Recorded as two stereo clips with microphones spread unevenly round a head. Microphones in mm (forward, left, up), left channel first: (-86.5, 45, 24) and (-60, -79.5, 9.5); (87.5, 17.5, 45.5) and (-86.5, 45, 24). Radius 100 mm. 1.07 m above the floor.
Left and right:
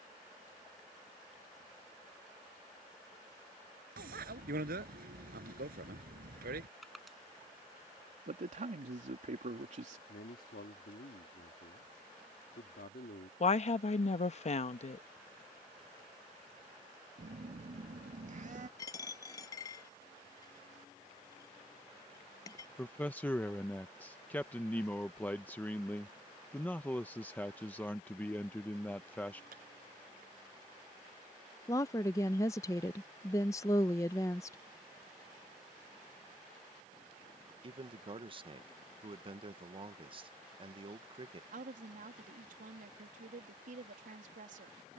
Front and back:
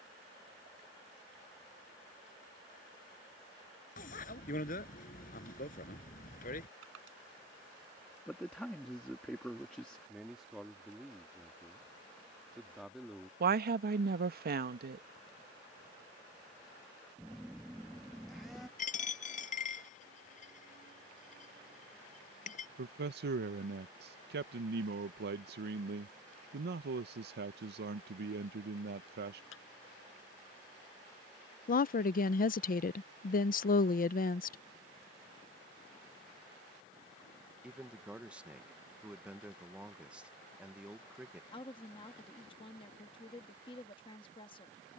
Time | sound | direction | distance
4.0 | a bicycle bell | 60° right | ?
6.8 | crushing | 170° right | ?
8.3 | a man speaking | 95° right | ?
10.1 | a man speaking | 80° left | ?
13.4 | a woman speaking | 140° left | ?
17.2 | a phone buzzing | 100° right | ?
18.8 | a dropped coin | 30° left | ?
22.8 | a man speaking | straight behind | ?
29.5 | a clap | 35° right | ?
31.7 | a woman speaking | 30° left | ?
37.6 | a man speaking | 110° right | ?
41.5 | a woman speaking | 75° right | ?